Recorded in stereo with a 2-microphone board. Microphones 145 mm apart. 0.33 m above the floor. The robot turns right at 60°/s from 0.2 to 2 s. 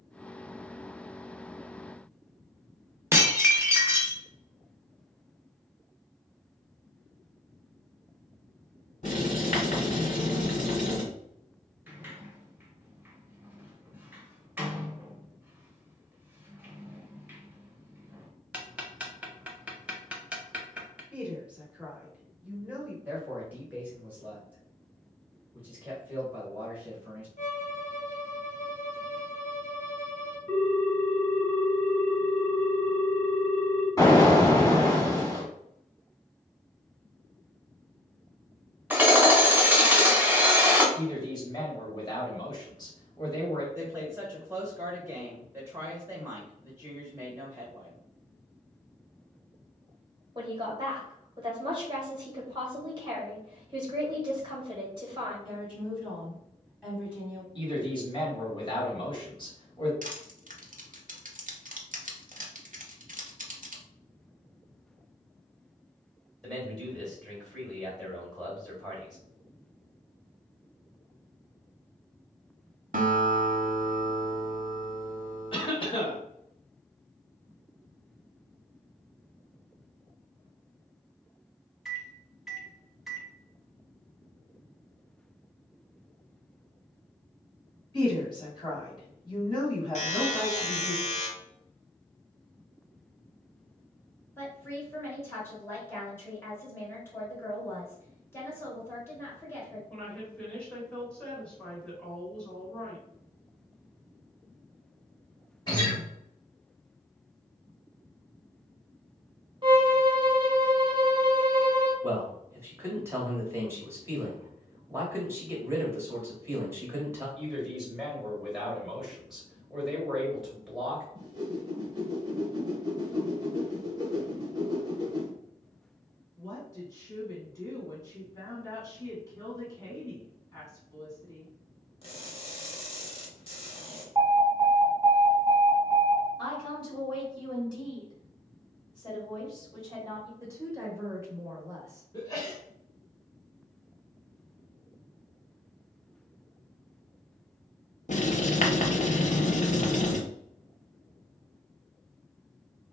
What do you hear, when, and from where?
3.1 s dishes clattering: 20° right (ahead or behind), 0.6 m
9.0 s writing: 60° left (ahead or behind), 1.4 m
11.9 s a sliding door: 15° right (ahead or behind), 0.6 m
18.5 s ticking: 10° right (ahead or behind), 0.6 m
21.1 s a woman speaking: 10° right (ahead or behind), 0.9 m
23.1 s a man speaking: 10° right (ahead or behind), 1.2 m
27.4 s a violin: 55° left (ahead or behind), 0.7 m
30.5 s a ringtone: 50° left (ahead or behind), 1.3 m
34.0 s an explosion: 25° left (ahead or behind), 1.4 m
38.9 s hammering: 15° right (ahead or behind), 0.6 m
41.0 s a man speaking: 30° left (ahead or behind), 1.3 m
43.7 s a woman speaking: 15° right (ahead or behind), 1.1 m
50.4 s a woman speaking: 30° right (ahead or behind), 1.4 m
55.5 s a woman speaking: 5° left (ahead or behind), 1.4 m
57.5 s a man speaking: 35° left (ahead or behind), 1.4 m
60.0 s crushing: 65° right (ahead or behind), 0.6 m
66.4 s a man speaking: centre (ahead or behind), 1.7 m
72.9 s a guitar: 70° right (ahead or behind), 0.6 m
75.5 s a cough: 35° left (ahead or behind), 1.0 m
81.8 s a microwave: centre (ahead or behind), 0.7 m
87.9 s a woman speaking: 30° left (ahead or behind), 1.6 m
90.0 s a buzzer: 55° left (ahead or behind), 1.2 m
94.4 s a woman speaking: 15° left (ahead or behind), 0.9 m
99.9 s a woman speaking: 10° left (ahead or behind), 1.1 m
105.7 s a guitar: 30° left (ahead or behind), 1.7 m
109.6 s a violin: 35° right (ahead or behind), 0.6 m
112.0 s a man speaking: 20° right (ahead or behind), 1.1 m
117.4 s a man speaking: centre (ahead or behind), 1.5 m
121.2 s a whoosh: 25° right (ahead or behind), 0.8 m
126.4 s a woman speaking: 20° left (ahead or behind), 1.5 m
132.0 s crushing: 40° left (ahead or behind), 0.9 m
134.2 s an alarm: 25° right (ahead or behind), 1.2 m
136.4 s a woman speaking: 30° left (ahead or behind), 1.6 m
140.4 s a woman speaking: 20° right (ahead or behind), 0.8 m
142.1 s a sneeze: 25° left (ahead or behind), 1.0 m
148.1 s writing: 60° left (ahead or behind), 0.5 m